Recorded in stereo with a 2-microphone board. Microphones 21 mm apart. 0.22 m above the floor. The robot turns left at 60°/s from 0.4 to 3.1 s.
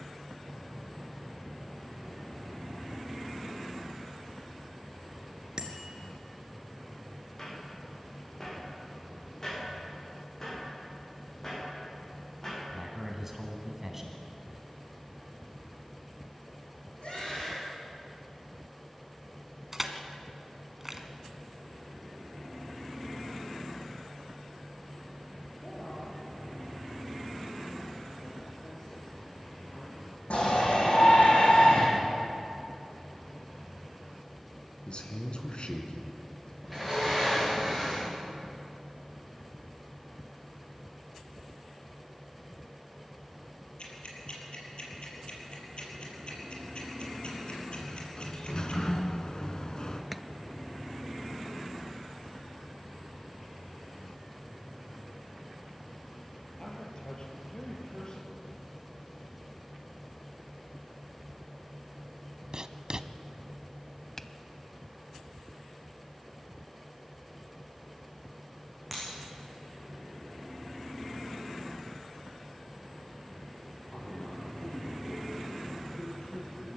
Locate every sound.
5.6 s a bicycle bell: 40° right (ahead or behind), 2.5 m
7.4 s footsteps: 25° left (ahead or behind), 8 m; by 12.6 s 20° left (ahead or behind), 15 m
12.7 s a man speaking: 15° right (ahead or behind), 2 m
17.0 s a scream: 60° left (ahead or behind), 9.5 m
19.7 s crushing: 15° right (ahead or behind), 1.7 m
25.6 s a woman speaking: 25° left (ahead or behind), 4 m
30.3 s a shout: 85° left, 7.5 m
34.9 s a man speaking: 55° left (ahead or behind), 2.5 m
36.6 s a sliding door: centre (ahead or behind), 8 m
43.8 s ticking: 55° left (ahead or behind), 5 m
47.8 s a sliding door: 40° left (ahead or behind), 1.5 m
50.1 s chopping: 5° left (ahead or behind), 0.5 m
56.6 s a man speaking: 40° left (ahead or behind), 4.5 m
62.5 s writing: 40° right (ahead or behind), 0.6 m
64.2 s a finger snap: 15° left (ahead or behind), 0.8 m
68.9 s breaking glass: 10° left (ahead or behind), 8 m
73.9 s a man speaking: 80° left, 7 m